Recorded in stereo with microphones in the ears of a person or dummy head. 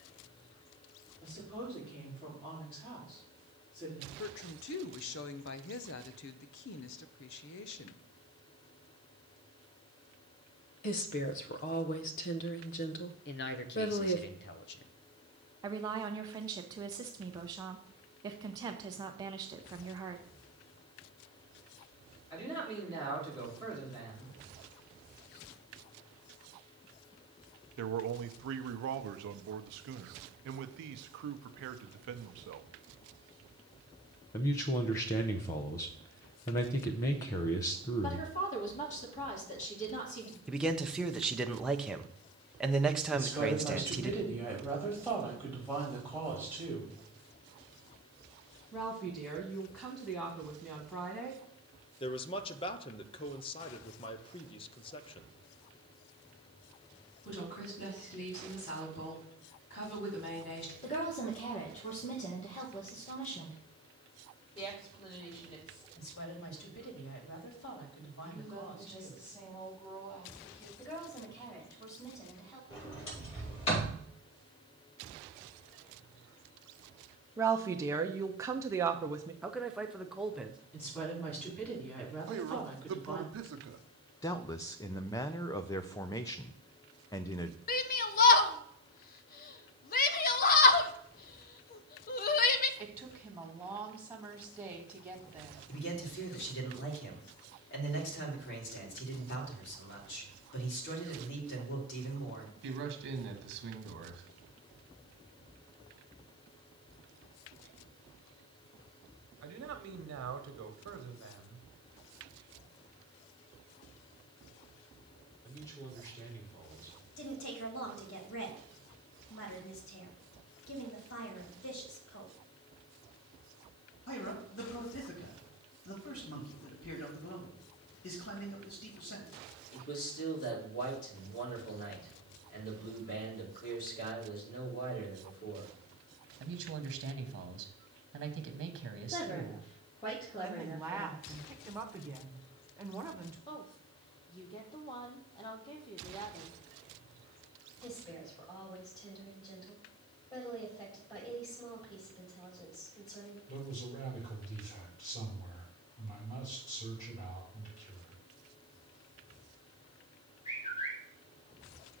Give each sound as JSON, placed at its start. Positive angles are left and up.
{"t": 1.2, "sound": "a woman speaking", "side_deg": 35, "distance_m": 4.0}
{"t": 4.2, "sound": "a woman speaking", "side_deg": 85, "distance_m": 0.6}
{"t": 10.8, "sound": "a woman speaking", "side_deg": 50, "distance_m": 0.8}
{"t": 13.2, "sound": "a man speaking", "side_deg": 70, "distance_m": 0.7}
{"t": 15.6, "sound": "a woman speaking", "side_deg": -15, "distance_m": 0.6}
{"t": 22.3, "sound": "a man speaking", "side_deg": 30, "distance_m": 3.5}
{"t": 27.8, "sound": "a man speaking", "side_deg": -60, "distance_m": 0.7}
{"t": 34.3, "sound": "a man speaking", "side_deg": 25, "distance_m": 0.6}
{"t": 38.0, "sound": "a woman speaking", "side_deg": 50, "distance_m": 2.5}
{"t": 40.5, "sound": "a man speaking", "side_deg": 0, "distance_m": 0.6}
{"t": 43.1, "sound": "a woman speaking", "side_deg": 10, "distance_m": 2.5}
{"t": 48.7, "sound": "a woman speaking", "side_deg": 15, "distance_m": 1.5}
{"t": 52.0, "sound": "a man speaking", "side_deg": 30, "distance_m": 0.6}
{"t": 57.2, "sound": "a woman speaking", "side_deg": 70, "distance_m": 3.5}
{"t": 60.8, "sound": "a woman speaking", "side_deg": 45, "distance_m": 1.4}
{"t": 64.5, "sound": "a woman speaking", "side_deg": 30, "distance_m": 5.5}
{"t": 66.0, "sound": "a woman speaking", "side_deg": 80, "distance_m": 2.5}
{"t": 68.2, "sound": "a woman speaking", "side_deg": 15, "distance_m": 3.5}
{"t": 70.8, "sound": "a woman speaking", "side_deg": 20, "distance_m": 4.5}
{"t": 72.7, "sound": "a sliding door", "side_deg": 40, "distance_m": 4.5}
{"t": 77.4, "sound": "a woman speaking", "side_deg": -10, "distance_m": 0.6}
{"t": 79.4, "sound": "a man speaking", "side_deg": 0, "distance_m": 0.7}
{"t": 80.7, "sound": "a woman speaking", "side_deg": 15, "distance_m": 3.5}
{"t": 82.3, "sound": "a man speaking", "side_deg": -65, "distance_m": 0.9}
{"t": 84.2, "sound": "a man speaking", "side_deg": 25, "distance_m": 0.5}
{"t": 87.7, "sound": "a shout", "side_deg": 60, "distance_m": 0.8}
{"t": 92.8, "sound": "a woman speaking", "side_deg": -10, "distance_m": 1.7}
{"t": 95.7, "sound": "a man speaking", "side_deg": 75, "distance_m": 2.5}
{"t": 102.6, "sound": "a man speaking", "side_deg": -65, "distance_m": 1.1}
{"t": 109.4, "sound": "a man speaking", "side_deg": -75, "distance_m": 1.2}
{"t": 115.4, "sound": "a man speaking", "side_deg": 20, "distance_m": 2.5}
{"t": 117.2, "sound": "a woman speaking", "side_deg": 85, "distance_m": 2.5}
{"t": 124.1, "sound": "a man speaking", "side_deg": 75, "distance_m": 2.5}
{"t": 129.7, "sound": "a man speaking", "side_deg": 55, "distance_m": 3.0}
{"t": 136.4, "sound": "a man speaking", "side_deg": -70, "distance_m": 1.1}
{"t": 139.1, "sound": "a woman speaking", "side_deg": 35, "distance_m": 2.0}
{"t": 140.4, "sound": "a woman speaking", "side_deg": -5, "distance_m": 1.0}
{"t": 143.5, "sound": "a woman speaking", "side_deg": 35, "distance_m": 0.9}
{"t": 147.8, "sound": "a woman speaking", "side_deg": 25, "distance_m": 5.0}
{"t": 153.5, "sound": "a man speaking", "side_deg": 50, "distance_m": 4.5}
{"t": 160.4, "sound": "a bird", "side_deg": 40, "distance_m": 1.5}